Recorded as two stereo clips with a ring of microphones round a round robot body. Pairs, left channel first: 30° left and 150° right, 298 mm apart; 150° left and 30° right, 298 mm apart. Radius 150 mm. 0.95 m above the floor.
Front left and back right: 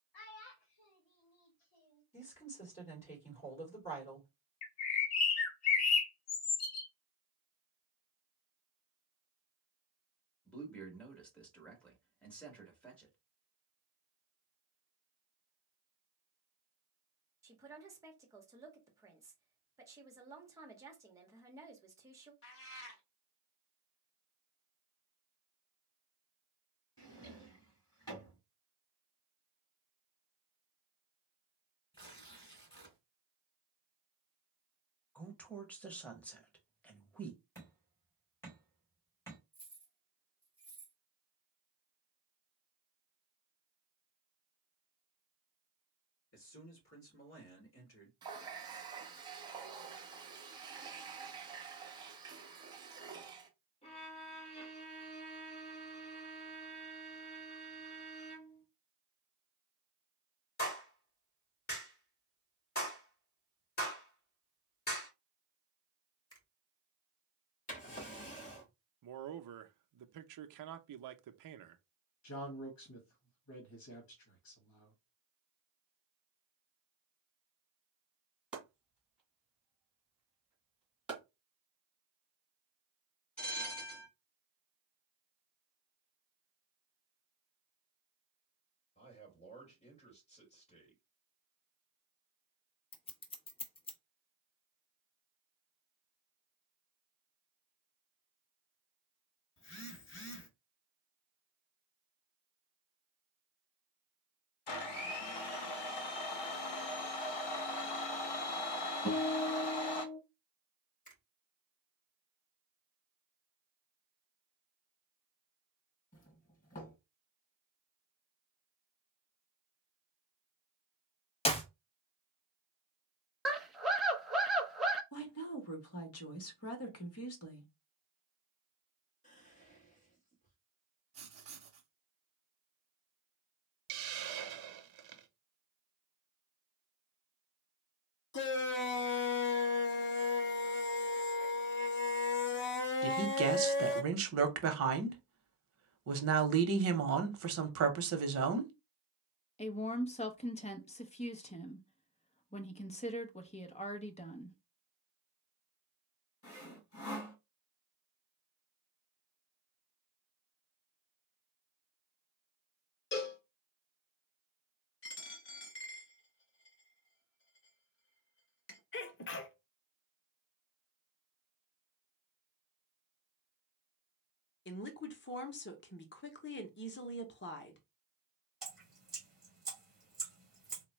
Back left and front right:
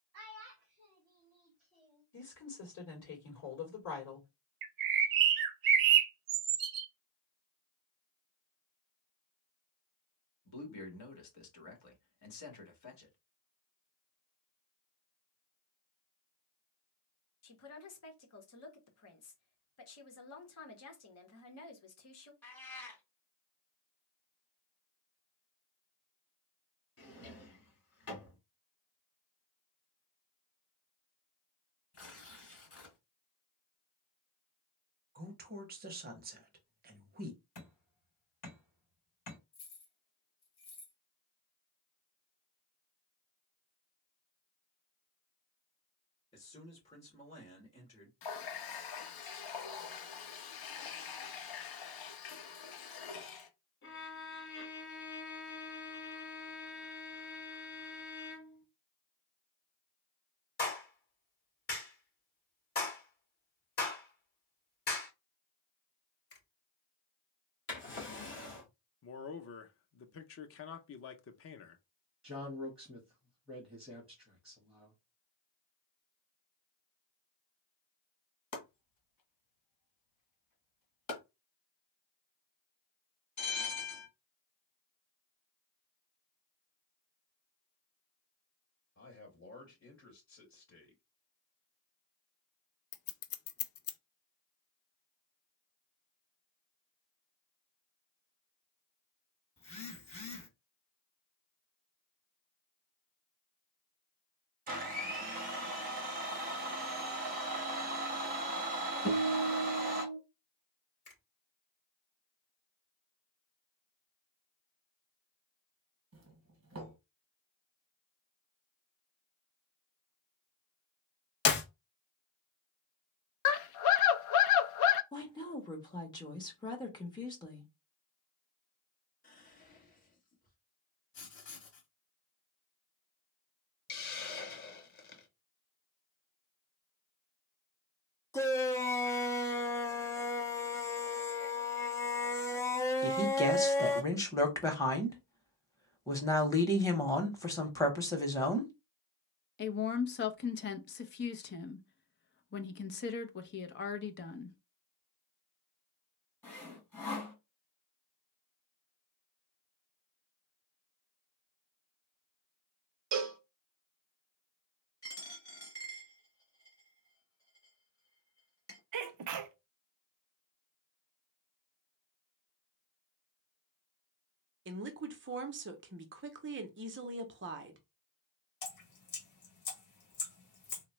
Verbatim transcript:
I actually need to. These consisted in taking hold of the bridle Bluebeard noticed this directly and sent her to fetch it. She put on her spectacles to look at the prince, but she was a long time adjusting them, for her nose was too short. Go towards the sunset and weep. As soon as Prince Milan entered, moreover, the picture cannot be like the painter. John Rokesmith read his abstracts aloud. I have large interests at stake. Why, no, replied Joyce, rather confusedly. Did he guess that Wrench lurked behind? Was now leading him on for some purpose of his own? A warm self-content suffused him when he considered what he had already done. In liquid form so it can be quickly and easily applied.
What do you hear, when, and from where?
0.1 s a child speaking: 15° left, 0.8 m; by 2.0 s 65° left, 1.3 m
2.1 s a woman speaking: 95° left, 2.5 m
4.6 s a bird: 10° right, 0.6 m
10.4 s a man speaking: 115° left, 1.5 m
17.4 s a man speaking: 130° left, 1.1 m
22.4 s a cat meowing: 65° left, 0.7 m
27.0 s a drawer: 110° left, 2.5 m
31.9 s tearing paper: 105° left, 3 m
35.1 s a woman speaking: 50° right, 0.8 m
37.5 s hammering: 110° left, 3 m
39.5 s keys jangling: 115° left, 1.7 m
46.3 s a man speaking: 80° left, 2.5 m
48.2 s a running tap: 135° left, 0.8 m
53.8 s a violin: 100° left, 1.1 m
60.6 s a clap: 90° left, 2.5 m
66.3 s a finger snap: 105° left, 3 m
67.7 s a drawer: 95° left, 1.8 m
69.0 s a man speaking: 170° right, 0.5 m
72.2 s a man speaking: 60° left, 1.2 m
78.5 s chopping: 125° left, 1.8 m
83.4 s a bell: 115° left, 2.5 m
89.0 s a man speaking: 100° left, 3 m
92.9 s scissors: 105° left, 0.5 m
99.6 s a phone buzzing: 80° left, 0.9 m
104.7 s a blender: 35° left, 0.9 m
109.0 s a guitar: 110° left, 1.6 m
111.0 s a finger snap: 95° left, 2.5 m
116.1 s a doorbell: 20° right, 1.3 m
121.5 s a clap: 100° left, 0.6 m
123.5 s a scream: 120° left, 0.6 m
125.1 s a woman speaking: 75° left, 1.1 m
129.2 s whispering: 90° left, 1.5 m
131.1 s writing: 155° left, 0.9 m
133.9 s a hiss: 150° right, 0.8 m
138.3 s a shout: 70° left, 0.6 m
143.0 s a woman speaking: 135° right, 0.9 m
149.6 s a woman speaking: 95° left, 0.6 m
156.4 s sawing: 70° left, 1.8 m
163.1 s a cowbell: 20° right, 0.7 m
165.0 s a dropped coin: 75° left, 1.6 m
168.9 s a sneeze: 20° right, 0.6 m
174.7 s a woman speaking: straight ahead, 0.7 m
178.6 s dripping: 120° left, 1.6 m